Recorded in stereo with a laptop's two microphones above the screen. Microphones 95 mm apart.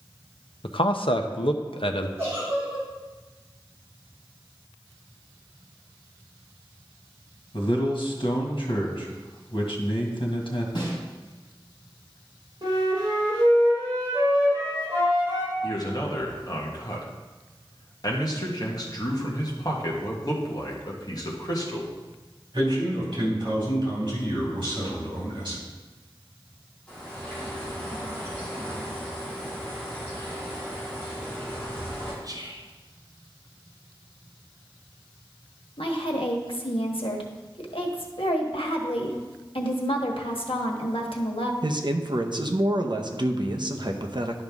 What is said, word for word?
The Cossack looked at it. The little stone church which Nathan attended. Here's another, uncut. And Mister Jenks drew from his pocket what looked like a piece of crystal. Pension of ten thousand pounds a year was settled on Essen. My head aches, he answered. It aches very badly. And his mother passed on and left him alone. His inference is more or less dubious and hypothetical.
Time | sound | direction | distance
0.6 | a man speaking | 70° left (ahead or behind) | 0.7 m
2.2 | a giggle | 30° right (ahead or behind) | 3.5 m
7.5 | a man speaking | 65° left (ahead or behind) | 1.7 m
10.8 | a snare drum | 55° left (ahead or behind) | 3.5 m
12.6 | a flute | 45° right (ahead or behind) | 3 m
15.6 | a man speaking | 40° left (ahead or behind) | 1.4 m
22.5 | a man speaking | 55° right (ahead or behind) | 4 m
26.9 | a bird | 10° left (ahead or behind) | 2.5 m
32.2 | whispering | 40° right (ahead or behind) | 0.6 m
35.8 | a woman speaking | 75° left (ahead or behind) | 1.3 m
41.6 | a man speaking | 55° right (ahead or behind) | 0.7 m